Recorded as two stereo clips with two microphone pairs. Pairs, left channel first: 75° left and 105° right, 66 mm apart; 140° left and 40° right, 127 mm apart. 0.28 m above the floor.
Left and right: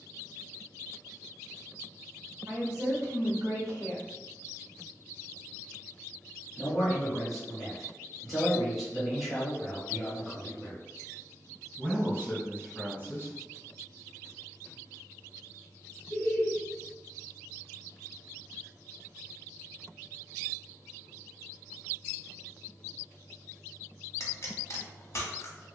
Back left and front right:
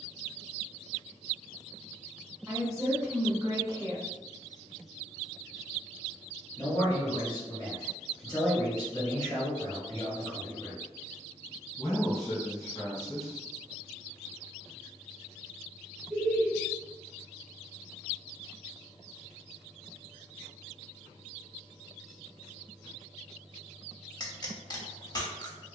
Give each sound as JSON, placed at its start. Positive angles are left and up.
{"t": 2.5, "sound": "a woman speaking", "azimuth_deg": -90, "distance_m": 1.3}
{"t": 6.6, "sound": "a man speaking", "azimuth_deg": 170, "distance_m": 1.7}
{"t": 11.8, "sound": "a man speaking", "azimuth_deg": -140, "distance_m": 1.9}
{"t": 16.1, "sound": "laughter", "azimuth_deg": 50, "distance_m": 1.0}
{"t": 24.2, "sound": "a pop", "azimuth_deg": 95, "distance_m": 0.6}